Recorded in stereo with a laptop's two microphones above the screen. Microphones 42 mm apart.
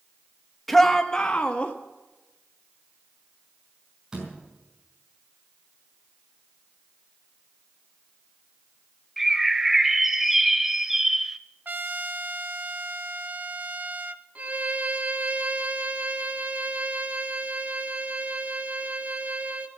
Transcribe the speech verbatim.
Come on!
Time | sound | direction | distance
0.7 | a shout | 5° left (ahead or behind) | 1.1 m
4.1 | a door slam | 15° right (ahead or behind) | 5 m
9.2 | a bird | 5° right (ahead or behind) | 0.7 m
11.7 | a trumpet | 50° right (ahead or behind) | 0.9 m
14.3 | a violin | 40° right (ahead or behind) | 1.6 m